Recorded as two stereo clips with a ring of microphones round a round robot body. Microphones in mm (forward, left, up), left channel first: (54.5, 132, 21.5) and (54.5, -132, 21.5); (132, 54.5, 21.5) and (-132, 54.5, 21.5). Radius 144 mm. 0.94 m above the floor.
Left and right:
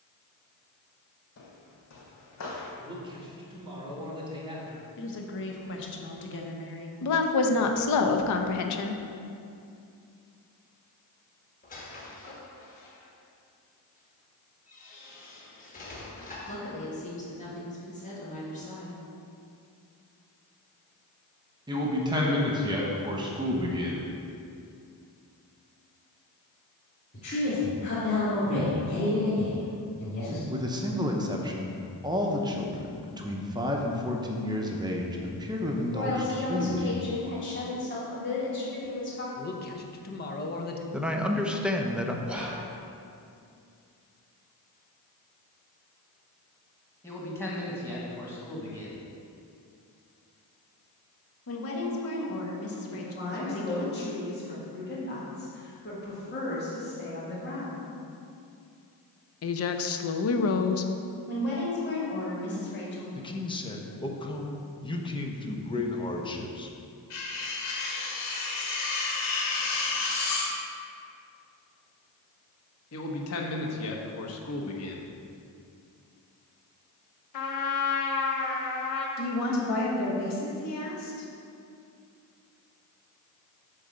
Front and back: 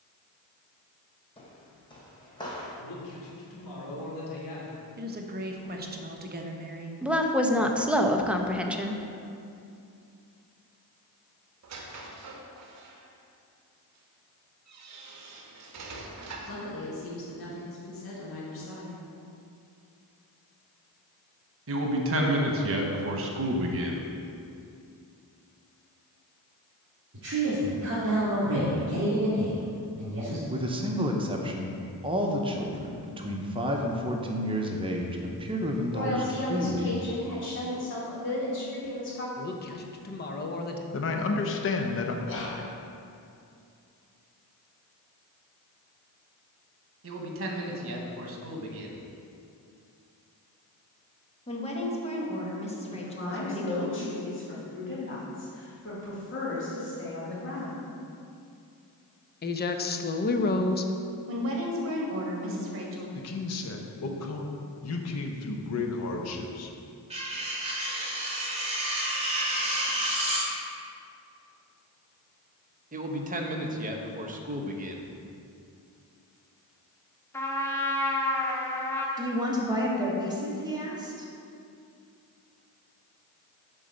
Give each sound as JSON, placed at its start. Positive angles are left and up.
{"t": 1.4, "sound": "footsteps", "azimuth_deg": 65, "distance_m": 1.7}
{"t": 2.8, "sound": "a man speaking", "azimuth_deg": -20, "distance_m": 2.5}
{"t": 5.0, "sound": "a woman speaking", "azimuth_deg": 130, "distance_m": 1.0}
{"t": 7.0, "sound": "a woman speaking", "azimuth_deg": 95, "distance_m": 0.7}
{"t": 11.6, "sound": "a squeak", "azimuth_deg": 155, "distance_m": 1.0}
{"t": 16.5, "sound": "a woman speaking", "azimuth_deg": 30, "distance_m": 1.7}
{"t": 21.7, "sound": "a man speaking", "azimuth_deg": -160, "distance_m": 1.0}
{"t": 27.1, "sound": "a man speaking", "azimuth_deg": 145, "distance_m": 2.5}
{"t": 30.5, "sound": "a man speaking", "azimuth_deg": -140, "distance_m": 0.7}
{"t": 35.9, "sound": "a woman speaking", "azimuth_deg": 45, "distance_m": 3.0}
{"t": 39.4, "sound": "a man speaking", "azimuth_deg": 45, "distance_m": 0.9}
{"t": 40.9, "sound": "a man speaking", "azimuth_deg": -5, "distance_m": 0.8}
{"t": 42.2, "sound": "whispering", "azimuth_deg": -5, "distance_m": 1.2}
{"t": 47.0, "sound": "a man speaking", "azimuth_deg": 170, "distance_m": 1.3}
{"t": 51.5, "sound": "a woman speaking", "azimuth_deg": 65, "distance_m": 1.4}
{"t": 52.9, "sound": "a woman speaking", "azimuth_deg": 40, "distance_m": 1.9}
{"t": 59.4, "sound": "a woman speaking", "azimuth_deg": 55, "distance_m": 0.7}
{"t": 61.3, "sound": "a woman speaking", "azimuth_deg": 145, "distance_m": 1.8}
{"t": 63.1, "sound": "a man speaking", "azimuth_deg": 20, "distance_m": 0.9}
{"t": 67.1, "sound": "cutlery clinking", "azimuth_deg": 115, "distance_m": 1.9}
{"t": 72.9, "sound": "a man speaking", "azimuth_deg": 120, "distance_m": 1.0}
{"t": 77.3, "sound": "a trumpet", "azimuth_deg": 80, "distance_m": 1.1}
{"t": 79.2, "sound": "a woman speaking", "azimuth_deg": 105, "distance_m": 1.7}